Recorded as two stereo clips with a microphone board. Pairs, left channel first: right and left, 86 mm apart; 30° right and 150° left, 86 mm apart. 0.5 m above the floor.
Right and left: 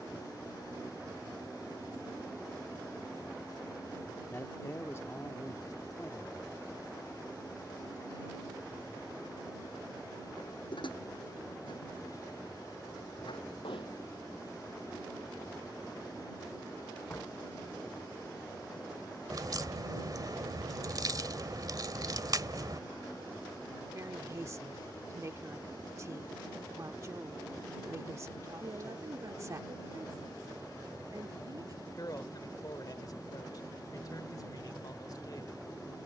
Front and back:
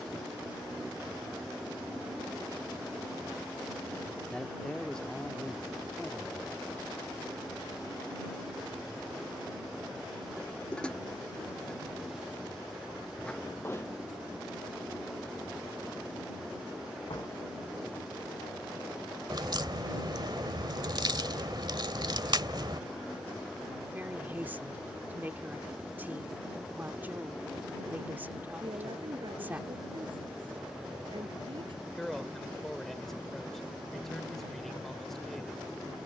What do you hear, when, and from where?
4.3 s a man speaking: 100° right
10.4 s dishes clattering: 110° right
13.6 s hammering: 90° right
17.1 s a door slam: 25° right
19.3 s a crack: 125° left
23.9 s a woman speaking: 95° left
28.6 s a woman speaking: 135° left
31.9 s a man speaking: 115° right